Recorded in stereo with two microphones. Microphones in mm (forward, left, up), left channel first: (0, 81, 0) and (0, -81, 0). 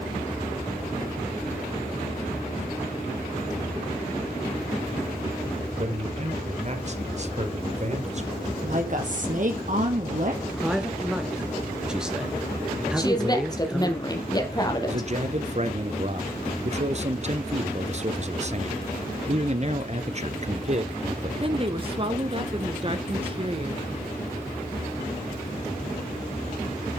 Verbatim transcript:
What do you think the Nazis heard of the bandits? Like a snake on wet private life, she said. She is vexed at the memory, yet proud of it. It was a jagged fragment of rock, which rose some ten feet above the surface of the sand, leaving a narrow aperture between the pit and the pit. Then they were swallowed up in the dark interior.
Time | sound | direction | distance
5.8 | a man speaking | 45° right (ahead or behind) | 4 m
8.6 | a woman speaking | 50° right (ahead or behind) | 5.5 m
10.4 | a man speaking | 5° right (ahead or behind) | 2.5 m
13.0 | a woman speaking | 25° left (ahead or behind) | 5 m
14.8 | a man speaking | 45° right (ahead or behind) | 1.6 m
21.4 | a woman speaking | 35° right (ahead or behind) | 1.4 m